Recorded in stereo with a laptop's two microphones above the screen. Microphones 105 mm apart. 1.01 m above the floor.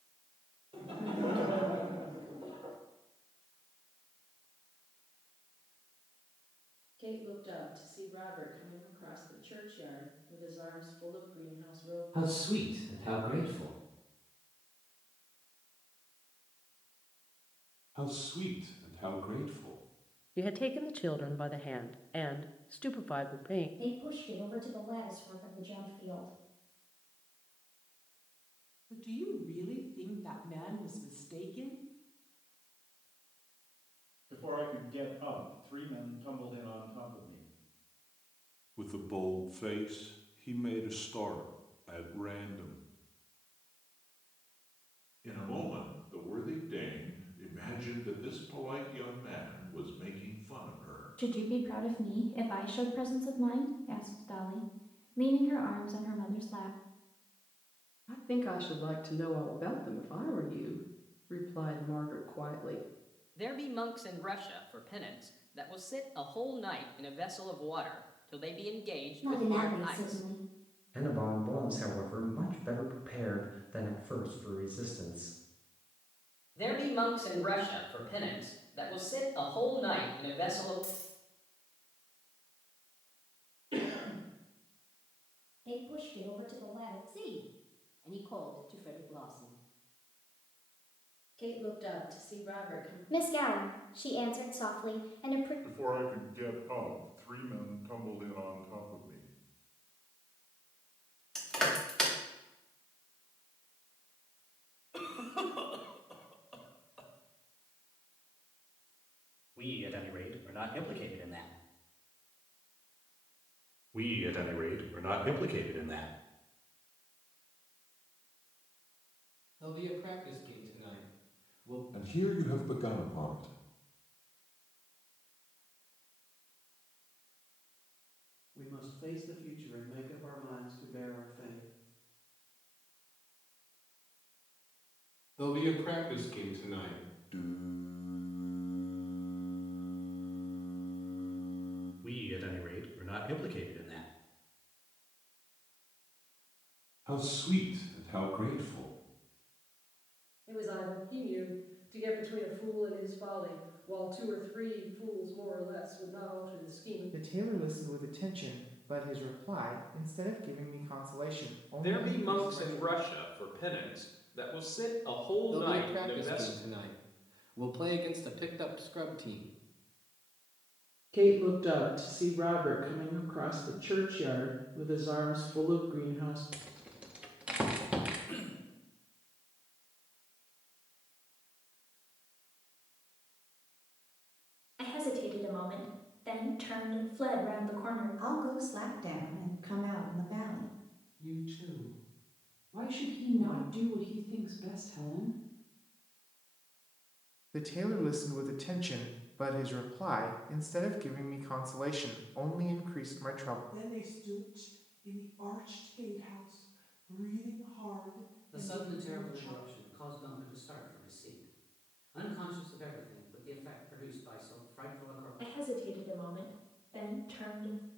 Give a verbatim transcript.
Kate looked up to see Robert coming across the churchyard with his arms full of greenhouse How roses. sweet and how grateful. How sweet and how grateful. She had taken the children by the hand and, stupefied with pain, They pushed it over to the lattice work of the jump field. But do you really think that man was mistaken? Before I could get up, three men tumbled in on top of me. With a bold face, he made a start at random. In a moment, the worthy dame imagined that this polite young man was making fun of her. Should you be proud of me if I showed presence of mind? Asked Dolly, leaning her arms on her mother's lap. I think I should like to know all about them if I were you, replied Margaret quietly. There be monks in Russia, for penance, that will sit a whole night in a vessel of water till they be engaged Not with in hard that way, ice. certainly. Hennebon was, however, much better prepared than at first for resistance. There be monks in Russia, for penance, that will sit a whole night in a vessel of... They pushed it over to the lattice. See, and he called to Frederick Lawson. Kate looked up to see Robert come. Miss Gowan, she answered softly, and a prick. Before I could get up, three men tumbled in on top of me. We, at any rate, are not implicated in that. We, at any rate, are not implicated in that. There'll be a practice game tonight. Well, and here you have begun upon it. We must face the future and make up our minds to bear our fate. There'll be a practice game tonight. Do We, at any rate, are not implicated in that. How sweet and how grateful. It was idle, he knew, to get between a fool and his folly, while two or three fools more or less would not alter the scheme. The tailor listened with attention, but his reply, instead of giving me consolation, only There be monks in Russia, for penance, that will sit a whole There'll night be a practice in a vessel. Tonight. We'll play against a picked-up scrub team. Kate looked up to see Robert coming across the churchyard with his arms full of greenhouse. I hesitated a moment, then turned and fled round the corner. I'll go slap down and come out in the valley. You too. Why should he not do what he thinks best, Helen? The tailor listened with attention, but his reply, instead of giving me consolation, only increased my trouble. Then they stooped in the arched gatehouse, breathing hard. The sudden and terrible interruption caused Duncan to start from his seat, unconscious of everything but the effect produced by so frightful a corruption. I hesitated a moment, then turned and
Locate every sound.
0.7 s laughter: 70° right (ahead or behind), 3.5 m; by 2.8 s 55° right (ahead or behind), 2.5 m
7.0 s a woman speaking: 55° right (ahead or behind), 4 m
12.1 s a man speaking: 75° right (ahead or behind), 2.5 m
17.9 s a man speaking: 80° right, 2 m
20.4 s a woman speaking: 10° left (ahead or behind), 0.6 m
23.8 s a woman speaking: 45° right (ahead or behind), 4.5 m
28.9 s a woman speaking: 10° left (ahead or behind), 1.3 m
34.3 s a man speaking: 85° right, 4 m
38.8 s a man speaking: 5° left (ahead or behind), 0.9 m
45.2 s a man speaking: 10° right (ahead or behind), 2.5 m
51.2 s a woman speaking: 15° left (ahead or behind), 1.3 m
58.1 s a woman speaking: 15° left (ahead or behind), 0.8 m
63.4 s a man speaking: centre (ahead or behind), 1.2 m
69.2 s a woman speaking: 80° right, 2.5 m
70.9 s a man speaking: 10° right (ahead or behind), 3 m
76.6 s a man speaking: 25° left (ahead or behind), 2.5 m
80.8 s a dropped coin: 40° left (ahead or behind), 1.7 m
83.7 s a cough: 75° right (ahead or behind), 2.5 m
85.7 s a woman speaking: 70° right (ahead or behind), 1.7 m
87.1 s a woman speaking: 5° left (ahead or behind), 1.3 m
91.4 s a woman speaking: 5° left (ahead or behind), 3 m
93.1 s a woman speaking: 55° left (ahead or behind), 1.2 m
95.6 s a man speaking: 25° right (ahead or behind), 2 m
101.3 s crushing: 5° left (ahead or behind), 1.2 m
104.9 s a cough: centre (ahead or behind), 1.8 m
109.6 s a man speaking: 20° right (ahead or behind), 2.5 m
113.9 s a man speaking: 25° right (ahead or behind), 1.2 m
119.6 s a man speaking: 60° right (ahead or behind), 4 m
121.9 s a man speaking: 70° left (ahead or behind), 1.0 m
128.6 s a man speaking: centre (ahead or behind), 1.6 m
135.4 s a man speaking: 15° left (ahead or behind), 1.9 m
137.3 s singing: 70° left (ahead or behind), 0.8 m
142.0 s a man speaking: 5° left (ahead or behind), 2.5 m
147.1 s a man speaking: 35° right (ahead or behind), 1.7 m
150.5 s a woman speaking: 30° right (ahead or behind), 4 m
157.1 s a man speaking: 65° right (ahead or behind), 0.7 m
161.8 s a man speaking: 35° left (ahead or behind), 1.2 m
165.5 s a man speaking: 40° right (ahead or behind), 1.1 m
171.1 s a woman speaking: 30° right (ahead or behind), 1.2 m
176.5 s a rattle: 10° right (ahead or behind), 0.8 m
178.3 s throat clearing: 20° left (ahead or behind), 0.8 m
184.8 s a woman speaking: 5° right (ahead or behind), 2.5 m
188.2 s a woman speaking: 50° right (ahead or behind), 3 m
191.2 s a woman speaking: 15° right (ahead or behind), 3.5 m
192.7 s a woman speaking: 75° right (ahead or behind), 2.5 m
197.5 s a man speaking: centre (ahead or behind), 0.7 m
203.7 s a woman speaking: 60° right (ahead or behind), 3.5 m
208.5 s a man speaking: 5° left (ahead or behind), 2.5 m
215.4 s a woman speaking: 45° right (ahead or behind), 3.5 m